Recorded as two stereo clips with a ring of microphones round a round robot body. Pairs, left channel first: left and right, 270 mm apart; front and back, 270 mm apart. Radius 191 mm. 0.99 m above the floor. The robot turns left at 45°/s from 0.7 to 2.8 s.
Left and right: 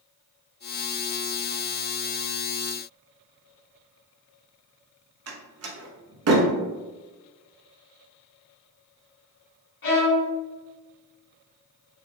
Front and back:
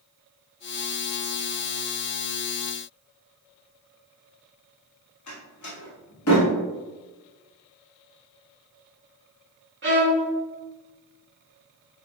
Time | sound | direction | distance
5.3 | a door slam | 55° right | 1.1 m
9.8 | a violin | 130° left | 2 m